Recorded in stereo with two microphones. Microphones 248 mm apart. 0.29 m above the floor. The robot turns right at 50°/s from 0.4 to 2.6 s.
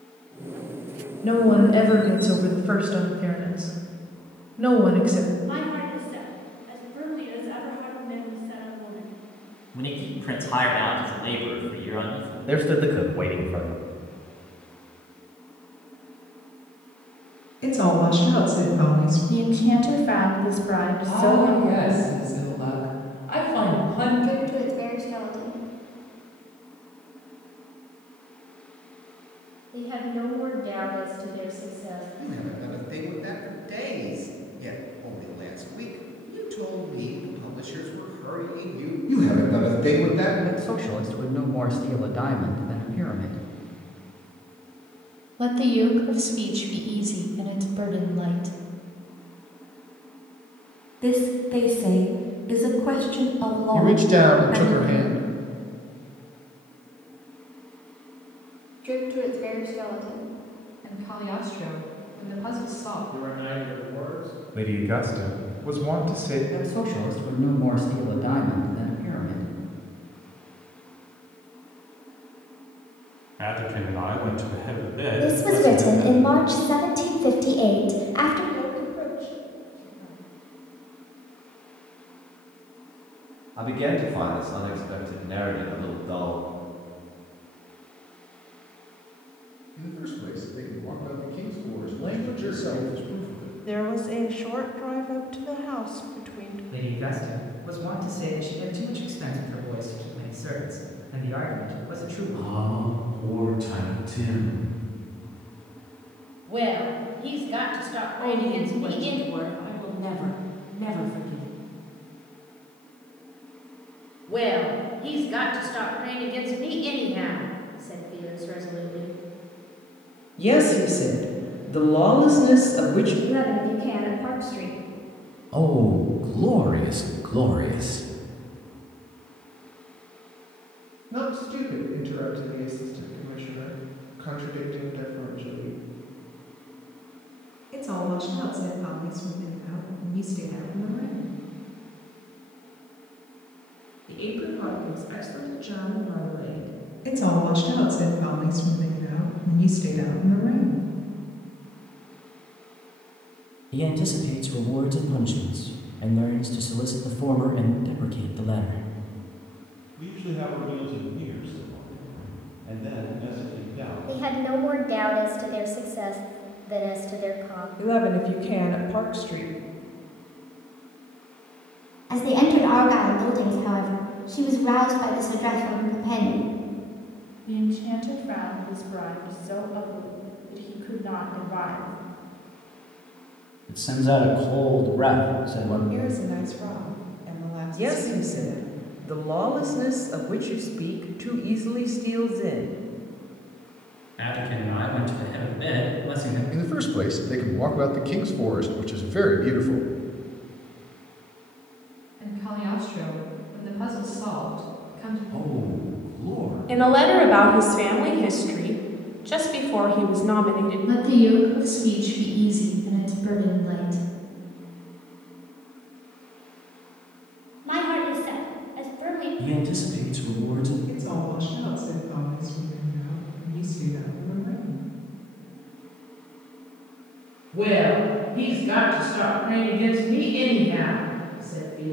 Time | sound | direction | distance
1.2 | a woman speaking | 120° left | 1.3 m
5.4 | a woman speaking | 55° right (ahead or behind) | 3 m
9.7 | a man speaking | 10° left (ahead or behind) | 1.9 m
12.5 | a man speaking | 5° right (ahead or behind) | 1.2 m
17.6 | a woman speaking | 55° left (ahead or behind) | 3 m
19.3 | a woman speaking | 45° left (ahead or behind) | 1.4 m
21.1 | a woman speaking | 40° left (ahead or behind) | 1.9 m
24.2 | a woman speaking | 15° left (ahead or behind) | 1.9 m
29.7 | a woman speaking | 15° right (ahead or behind) | 1.3 m
32.2 | a man speaking | 55° right (ahead or behind) | 1.7 m
39.1 | a man speaking | 25° left (ahead or behind) | 2.5 m
40.4 | a man speaking | 5° left (ahead or behind) | 1.1 m
45.4 | a woman speaking | 25° right (ahead or behind) | 1.1 m
51.0 | a woman speaking | 5° left (ahead or behind) | 1.6 m
53.7 | a man speaking | 30° right (ahead or behind) | 1.0 m
58.8 | a woman speaking | 5° right (ahead or behind) | 2 m
60.8 | a woman speaking | 15° left (ahead or behind) | 2.5 m
63.1 | a man speaking | 15° right (ahead or behind) | 3 m
64.5 | a man speaking | 10° right (ahead or behind) | 1.3 m
66.5 | a man speaking | 35° left (ahead or behind) | 1.6 m
73.4 | a man speaking | 10° right (ahead or behind) | 1.5 m
75.2 | a woman speaking | 15° left (ahead or behind) | 1.2 m
78.5 | a woman speaking | 35° left (ahead or behind) | 1.4 m
83.6 | a man speaking | 20° right (ahead or behind) | 1.3 m
89.8 | a man speaking | 25° left (ahead or behind) | 2 m
91.9 | a man speaking | 25° left (ahead or behind) | 1.1 m
93.7 | a woman speaking | 5° left (ahead or behind) | 0.9 m
96.7 | a man speaking | 70° right (ahead or behind) | 3 m
102.3 | a man speaking | 20° right (ahead or behind) | 2.5 m
106.5 | a woman speaking | 25° right (ahead or behind) | 1.7 m
108.2 | a woman speaking | 15° left (ahead or behind) | 2.5 m
114.3 | a woman speaking | centre (ahead or behind) | 3.5 m
120.4 | a woman speaking | 30° left (ahead or behind) | 1.3 m
123.2 | a woman speaking | 10° right (ahead or behind) | 3 m
125.5 | a man speaking | 20° right (ahead or behind) | 0.9 m
131.1 | a woman speaking | 25° right (ahead or behind) | 1.2 m
137.7 | a woman speaking | centre (ahead or behind) | 3 m
144.1 | a woman speaking | 65° left (ahead or behind) | 2 m
147.1 | a woman speaking | 50° left (ahead or behind) | 1.8 m
153.7 | a man speaking | 20° left (ahead or behind) | 0.9 m
160.0 | a man speaking | 25° right (ahead or behind) | 1.3 m
164.1 | a woman speaking | 10° right (ahead or behind) | 1.0 m
167.8 | a woman speaking | 25° left (ahead or behind) | 0.9 m
172.1 | a woman speaking | 15° left (ahead or behind) | 1.7 m
177.5 | a woman speaking | 40° left (ahead or behind) | 1.5 m
183.7 | a man speaking | 20° left (ahead or behind) | 1.3 m
185.9 | a woman speaking | 25° right (ahead or behind) | 1.4 m
187.7 | a woman speaking | 10° right (ahead or behind) | 1.0 m
194.2 | a man speaking | 55° left (ahead or behind) | 2 m
196.5 | a man speaking | centre (ahead or behind) | 1.0 m
202.2 | a woman speaking | centre (ahead or behind) | 2.5 m
205.3 | a man speaking | 30° right (ahead or behind) | 2.0 m
206.7 | a woman speaking | centre (ahead or behind) | 1.6 m
210.9 | a woman speaking | 45° right (ahead or behind) | 3 m
217.7 | a woman speaking | 30° right (ahead or behind) | 1.8 m
219.4 | a man speaking | 50° right (ahead or behind) | 1.9 m
220.9 | a woman speaking | 35° left (ahead or behind) | 3.5 m
227.5 | a woman speaking | 40° right (ahead or behind) | 3.5 m